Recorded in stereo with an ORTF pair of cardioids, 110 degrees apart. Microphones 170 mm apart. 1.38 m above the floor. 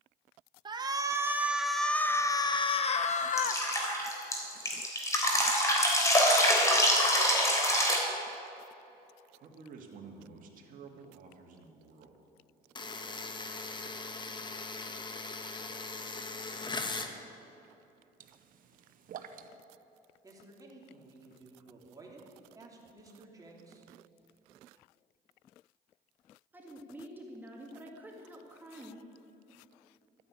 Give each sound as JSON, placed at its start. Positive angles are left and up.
{"t": 0.7, "sound": "a shout", "azimuth_deg": -25, "distance_m": 1.6}
{"t": 3.4, "sound": "dripping", "azimuth_deg": 20, "distance_m": 3.5}
{"t": 9.4, "sound": "a man speaking", "azimuth_deg": -55, "distance_m": 2.5}
{"t": 12.8, "sound": "a buzzer", "azimuth_deg": 25, "distance_m": 1.4}
{"t": 18.2, "sound": "a pop", "azimuth_deg": -55, "distance_m": 1.0}
{"t": 20.2, "sound": "a man speaking", "azimuth_deg": -20, "distance_m": 3.0}
{"t": 26.5, "sound": "a woman speaking", "azimuth_deg": -10, "distance_m": 2.0}